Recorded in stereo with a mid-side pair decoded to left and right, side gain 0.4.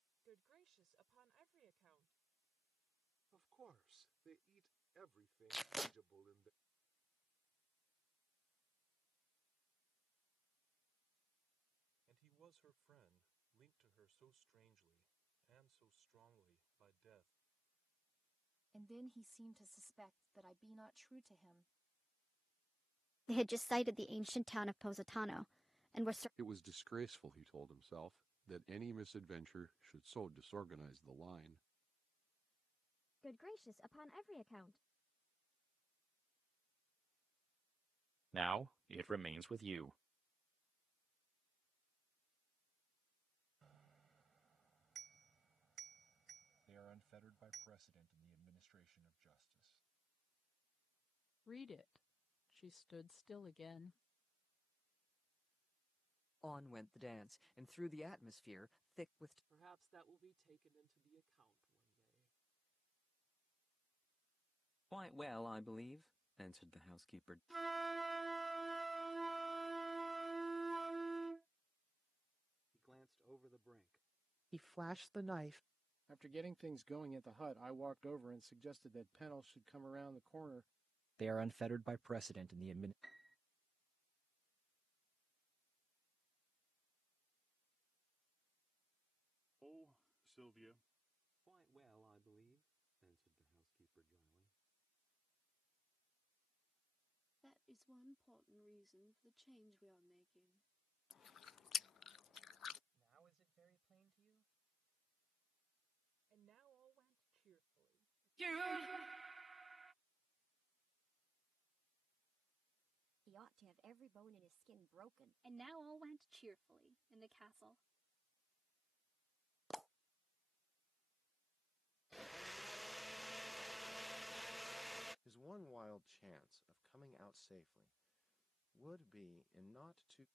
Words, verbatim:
Good gracious, upon every account. Of course, they eat everything edible in the... And he was her friend, linked to her so strangely, and so strongly, by death. And then he seemed to suspect that I be not true to him. They had just sighted the ancient town of Positano, and were... It was disgraceful, he told himself, that any misadventure should so disorganize the line. Good gracious, upon every account. Now, it remains with you. They are unfettered by precedent in the administration of justice. Read it. She stood still again. On went the dance, and through the atmosphere, thick with... Perhaps that will be taken into the account one day. Quite well, I believe, answered the housekeeper. He glanced over the brink. He flashed the knife. After getting things going at the hut, I walked over and suggested that Pennell should come around the corner. They are unfettered by precedent in the admin... Oh, Sylvia. Quite well, I believe, answered the housekeeper dryly. That is one important reason for the change we are making. Now is it very plain to you? And now all went cheerfully. You! He ought to have every bone in his skin broken. And now all went cheerfully in the castle. His one wild chance of coming out safely would be in not too...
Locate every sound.
0.2 s a woman speaking: 65° right
3.3 s a man speaking: 45° right
5.5 s tape being pulled: 20° right
12.1 s a man speaking: 60° right
18.7 s a woman speaking: 10° right
23.3 s a woman speaking: straight ahead
26.4 s a man speaking: 40° right
33.2 s a woman speaking: 20° left
38.3 s a man speaking: 40° right
43.6 s a bicycle bell: 45° right
46.7 s a man speaking: 60° right
51.5 s a woman speaking: 45° left
56.4 s a woman speaking: 15° left
59.5 s a woman speaking: 45° right
64.9 s a man speaking: 15° left
67.5 s a flute: 20° right
72.7 s a man speaking: 5° right
74.5 s a woman speaking: 10° right
76.1 s a man speaking: 30° right
81.2 s a man speaking: 35° right
83.0 s a piano: 10° right
89.6 s a man speaking: 10° right
91.5 s a man speaking: 25° right
97.4 s a woman speaking: 5° left
101.1 s chewing: 55° left
102.9 s a man speaking: 50° right
106.3 s a woman speaking: 65° right
108.4 s singing: 35° right
113.3 s a woman speaking: 60° right
115.4 s a woman speaking: 30° right
119.7 s a pop: 20° right
122.1 s a blender: 5° right
125.2 s a man speaking: 20° left